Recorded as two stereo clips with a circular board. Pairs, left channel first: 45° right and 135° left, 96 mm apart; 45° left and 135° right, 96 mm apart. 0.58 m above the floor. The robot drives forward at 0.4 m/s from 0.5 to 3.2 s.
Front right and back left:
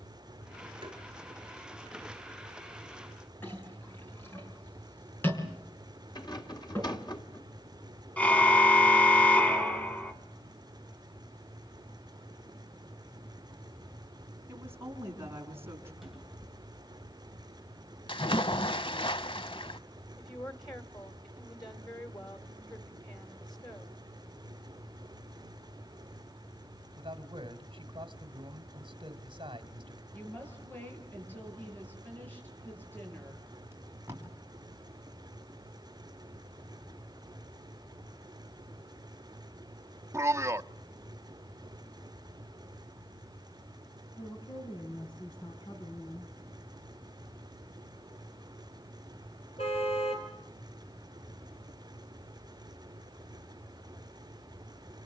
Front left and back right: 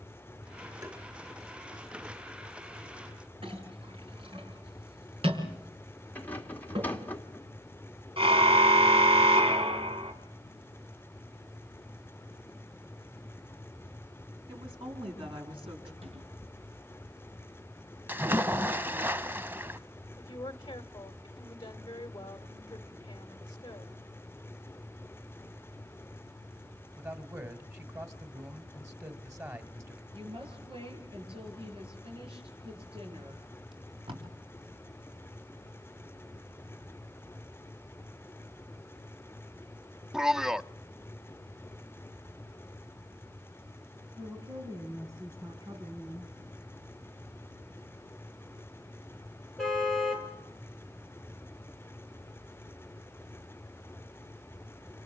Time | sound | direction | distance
0.8 | tapping | 165° left | 3.5 m
3.4 | a clink | 110° right | 5 m
6.2 | a rattle | 20° right | 2.0 m
8.2 | a car horn | 120° right | 3 m
14.5 | a woman speaking | 160° right | 6.5 m
16.0 | a cupboard door | 130° right | 8 m
18.1 | a splash | 65° right | 1.0 m
20.2 | a woman speaking | straight ahead | 2 m
27.0 | a man speaking | 165° left | 2.5 m
30.1 | a woman speaking | 115° right | 9.5 m
33.7 | tape being pulled | 160° right | 4.5 m
40.1 | a man speaking | 145° left | 0.6 m
44.2 | a woman speaking | 80° right | 5.5 m
49.6 | a car horn | 45° right | 4.5 m